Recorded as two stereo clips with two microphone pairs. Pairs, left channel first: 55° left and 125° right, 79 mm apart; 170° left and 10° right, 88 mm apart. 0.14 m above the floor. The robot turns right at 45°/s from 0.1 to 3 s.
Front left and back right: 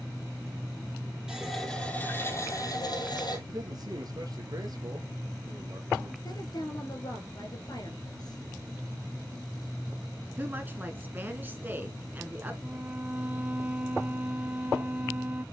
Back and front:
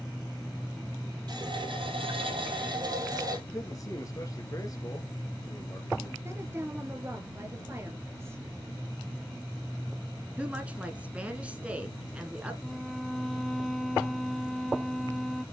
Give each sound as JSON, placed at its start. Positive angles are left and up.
{"t": 1.3, "sound": "a running tap", "azimuth_deg": -45, "distance_m": 3.5}
{"t": 3.5, "sound": "a man speaking", "azimuth_deg": -150, "distance_m": 3.0}
{"t": 6.2, "sound": "a woman speaking", "azimuth_deg": 45, "distance_m": 2.5}
{"t": 10.4, "sound": "a woman speaking", "azimuth_deg": -80, "distance_m": 1.3}
{"t": 12.6, "sound": "a violin", "azimuth_deg": -115, "distance_m": 0.5}